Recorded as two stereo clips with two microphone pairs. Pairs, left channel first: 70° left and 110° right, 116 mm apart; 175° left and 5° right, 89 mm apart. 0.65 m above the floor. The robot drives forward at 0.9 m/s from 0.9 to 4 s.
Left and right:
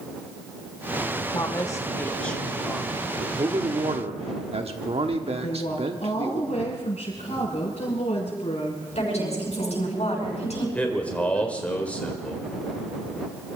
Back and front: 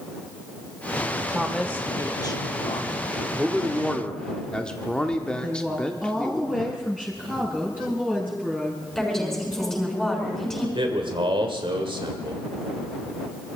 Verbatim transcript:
Thomas H. Over the water as brawny backs bent all the way from Chicago to Lloydsboro. Beverages consisting of water contained. It was all so simple.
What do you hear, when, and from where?
1.3 s a woman speaking: 65° left, 0.8 m; by 3.1 s 160° left, 1.6 m
3.4 s a man speaking: 75° right, 1.2 m; by 6.4 s 105° right, 1.2 m
5.4 s a woman speaking: 90° left, 5.5 m
8.9 s a woman speaking: 90° left, 6.5 m
10.8 s a man speaking: 10° right, 2.0 m